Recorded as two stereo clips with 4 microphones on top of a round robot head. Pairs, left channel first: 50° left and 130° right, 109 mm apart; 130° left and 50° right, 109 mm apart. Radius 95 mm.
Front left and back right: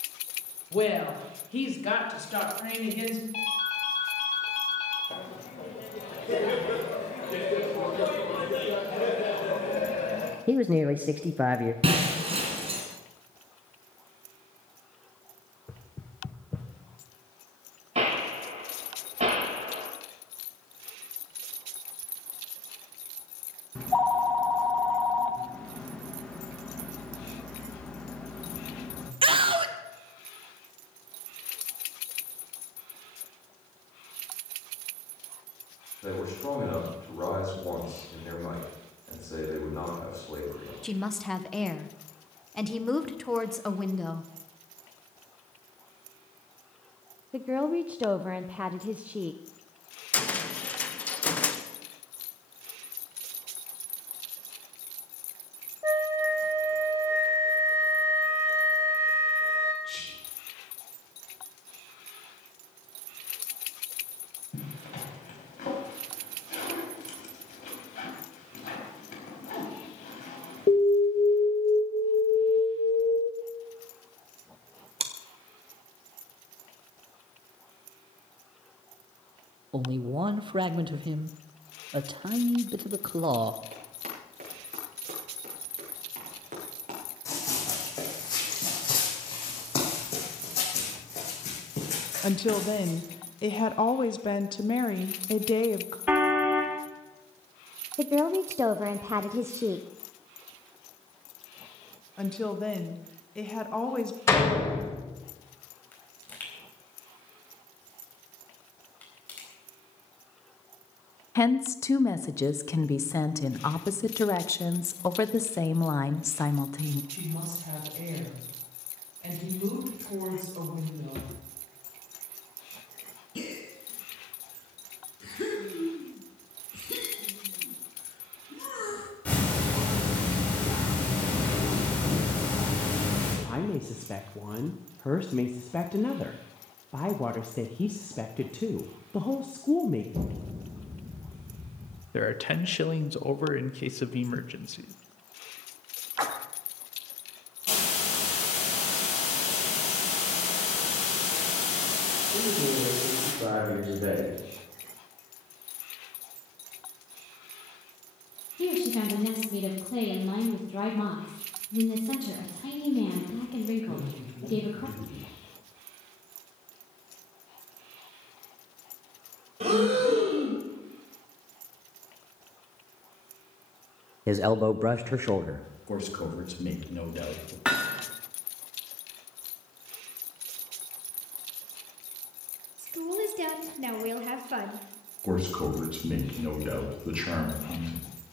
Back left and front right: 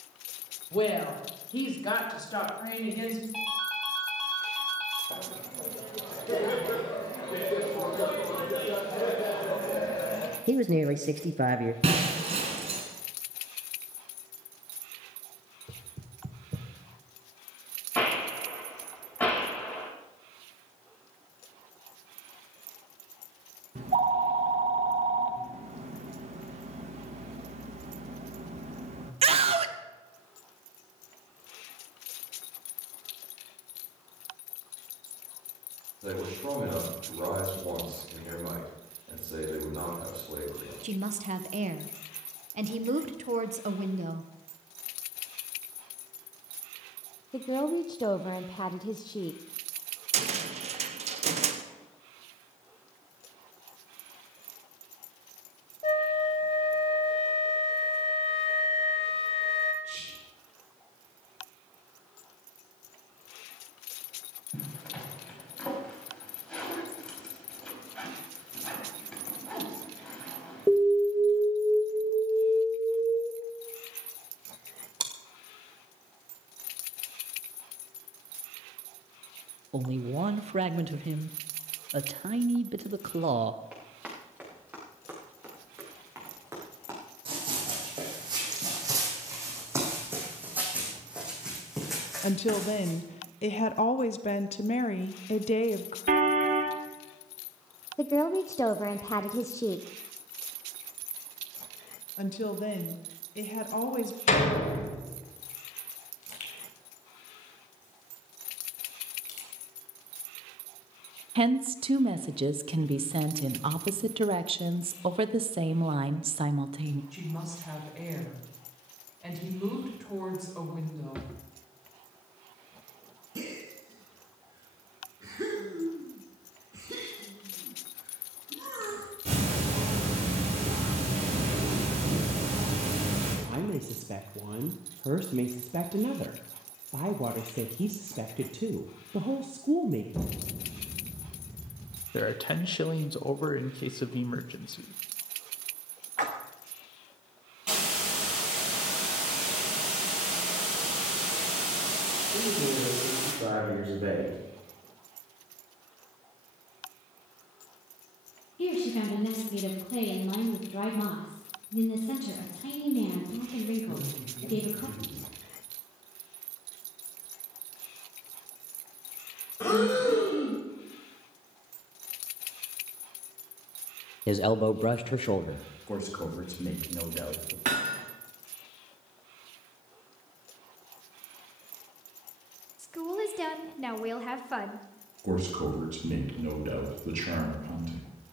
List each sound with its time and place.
0.7 s a woman speaking: 85° left, 3 m; by 3.2 s 65° left, 5 m
3.3 s a ringtone: 35° left, 7 m
5.1 s laughter: 70° left, 2 m
10.5 s a man speaking: 50° right, 0.7 m
11.8 s breaking glass: 90° right, 2.5 m
15.7 s knocking: 25° right, 1.2 m
17.9 s a gunshot: 155° right, 7.5 m
23.8 s a phone ringing: 30° right, 1.2 m
29.2 s a scream: 85° right, 1.2 m
36.0 s a man speaking: 10° right, 9 m
40.8 s a woman speaking: 35° right, 1.4 m
47.3 s a woman speaking: 160° left, 0.6 m
50.1 s a cupboard door: 25° right, 1.0 m
55.8 s a flute: 165° left, 1.3 m
59.8 s whispering: 35° right, 1.7 m
64.5 s a zipper: 45° left, 5 m
70.7 s an alarm: 35° left, 2 m
75.0 s chewing: 100° right, 0.7 m
79.7 s a man speaking: 80° right, 0.6 m
83.7 s running footsteps: 135° right, 8 m; by 87.0 s 115° right, 6 m
87.2 s running footsteps: 10° right, 6.5 m; by 93.0 s 45° left, 7.5 m
92.2 s a woman speaking: 100° left, 0.7 m
96.1 s a car horn: 50° right, 2.5 m
98.0 s a woman speaking: straight behind, 0.6 m
102.2 s a woman speaking: 135° left, 1.7 m
104.3 s a door slam: 120° left, 8 m
105.9 s a pop: 130° left, 5 m
111.3 s a woman speaking: 15° right, 0.8 m
117.1 s a woman speaking: 140° right, 7 m
121.2 s a drawer: 25° left, 1.1 m
123.3 s a gasp: 5° left, 3.5 m
129.2 s ticking: 25° right, 8.5 m
133.4 s a woman speaking: 25° right, 0.6 m
140.1 s an explosion: 150° right, 0.9 m
142.1 s a man speaking: 75° left, 0.8 m
146.2 s a splash: 70° right, 1.4 m
147.7 s a hiss: 30° left, 9.5 m
152.3 s a man speaking: 80° right, 4.5 m
158.6 s a woman speaking: 100° left, 2.5 m
163.9 s a man speaking: 90° left, 6 m
169.6 s breathing: 165° right, 3 m
174.3 s a man speaking: 165° left, 0.6 m
175.9 s a man speaking: 60° left, 3 m
177.7 s hammering: 45° right, 2.5 m
182.8 s a woman speaking: 145° right, 1.4 m
185.2 s a man speaking: 50° right, 3 m